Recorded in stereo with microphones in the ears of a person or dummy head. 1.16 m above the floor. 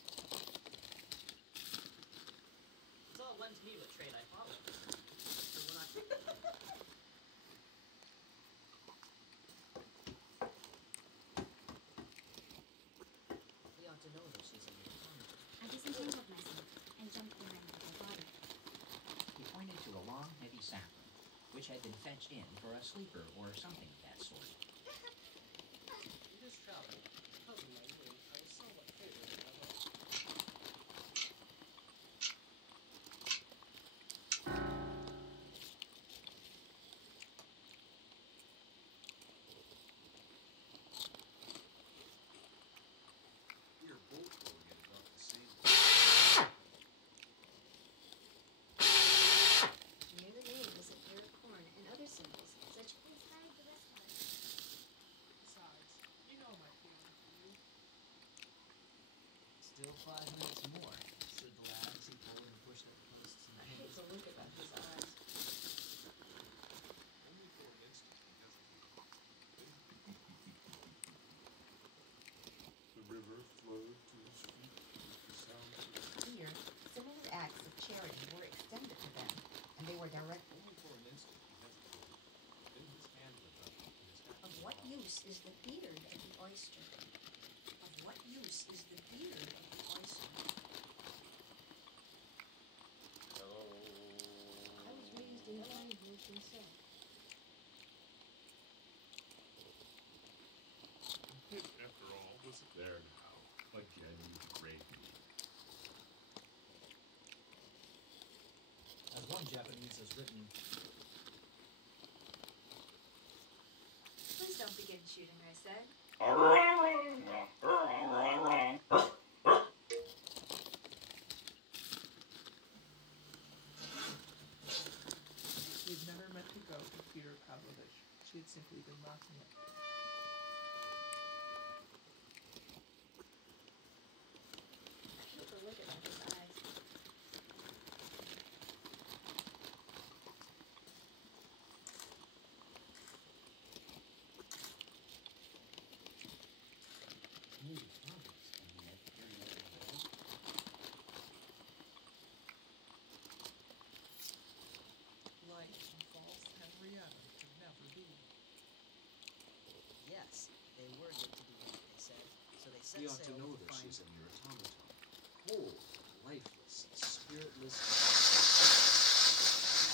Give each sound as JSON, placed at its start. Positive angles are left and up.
{"t": 3.1, "sound": "a man speaking", "side_deg": -70, "distance_m": 1.2}
{"t": 6.0, "sound": "a giggle", "side_deg": 65, "distance_m": 0.8}
{"t": 9.8, "sound": "knocking", "side_deg": 70, "distance_m": 0.7}
{"t": 13.8, "sound": "a man speaking", "side_deg": -25, "distance_m": 0.8}
{"t": 15.6, "sound": "a woman speaking", "side_deg": -50, "distance_m": 0.8}
{"t": 19.4, "sound": "a man speaking", "side_deg": 0, "distance_m": 1.3}
{"t": 24.9, "sound": "a gasp", "side_deg": 40, "distance_m": 0.8}
{"t": 26.3, "sound": "a man speaking", "side_deg": -75, "distance_m": 1.1}
{"t": 30.1, "sound": "ticking", "side_deg": -75, "distance_m": 1.7}
{"t": 34.5, "sound": "a piano", "side_deg": -55, "distance_m": 0.6}
{"t": 37.4, "sound": "a pop", "side_deg": -70, "distance_m": 0.8}
{"t": 43.8, "sound": "a man speaking", "side_deg": -55, "distance_m": 1.1}
{"t": 45.6, "sound": "a drill", "side_deg": 20, "distance_m": 0.6}
{"t": 50.1, "sound": "a woman speaking", "side_deg": -50, "distance_m": 1.1}
{"t": 53.0, "sound": "a woman speaking", "side_deg": -65, "distance_m": 1.0}
{"t": 55.4, "sound": "a woman speaking", "side_deg": -30, "distance_m": 1.1}
{"t": 59.6, "sound": "a man speaking", "side_deg": 75, "distance_m": 0.8}
{"t": 63.6, "sound": "a woman speaking", "side_deg": -85, "distance_m": 1.4}
{"t": 67.2, "sound": "a man speaking", "side_deg": -65, "distance_m": 1.0}
{"t": 69.9, "sound": "laughter", "side_deg": -60, "distance_m": 0.7}
{"t": 73.0, "sound": "a man speaking", "side_deg": -50, "distance_m": 0.8}
{"t": 76.2, "sound": "a woman speaking", "side_deg": -15, "distance_m": 1.2}
{"t": 80.5, "sound": "a man speaking", "side_deg": 0, "distance_m": 0.8}
{"t": 84.4, "sound": "a woman speaking", "side_deg": 5, "distance_m": 1.1}
{"t": 87.8, "sound": "a woman speaking", "side_deg": -70, "distance_m": 1.2}
{"t": 93.3, "sound": "singing", "side_deg": 20, "distance_m": 0.7}
{"t": 94.8, "sound": "a woman speaking", "side_deg": -40, "distance_m": 0.9}
{"t": 101.3, "sound": "a man speaking", "side_deg": -50, "distance_m": 0.6}
{"t": 102.7, "sound": "a man speaking", "side_deg": -80, "distance_m": 0.7}
{"t": 109.1, "sound": "a man speaking", "side_deg": -60, "distance_m": 1.1}
{"t": 114.4, "sound": "a woman speaking", "side_deg": -65, "distance_m": 1.3}
{"t": 116.2, "sound": "a dog barking", "side_deg": 35, "distance_m": 0.9}
{"t": 119.9, "sound": "a cowbell", "side_deg": -60, "distance_m": 0.7}
{"t": 122.7, "sound": "a zipper", "side_deg": -35, "distance_m": 1.1}
{"t": 125.8, "sound": "a woman speaking", "side_deg": 10, "distance_m": 0.7}
{"t": 129.5, "sound": "a trumpet", "side_deg": -75, "distance_m": 1.3}
{"t": 135.2, "sound": "a woman speaking", "side_deg": -15, "distance_m": 1.0}
{"t": 141.9, "sound": "a camera shutter", "side_deg": 55, "distance_m": 0.6}
{"t": 147.6, "sound": "a man speaking", "side_deg": -25, "distance_m": 1.0}
{"t": 154.1, "sound": "keys jangling", "side_deg": -20, "distance_m": 0.9}
{"t": 155.4, "sound": "a woman speaking", "side_deg": -60, "distance_m": 0.7}
{"t": 160.0, "sound": "a man speaking", "side_deg": 65, "distance_m": 0.6}
{"t": 162.9, "sound": "a man speaking", "side_deg": 35, "distance_m": 0.7}
{"t": 167.0, "sound": "crumpling", "side_deg": 0, "distance_m": 0.6}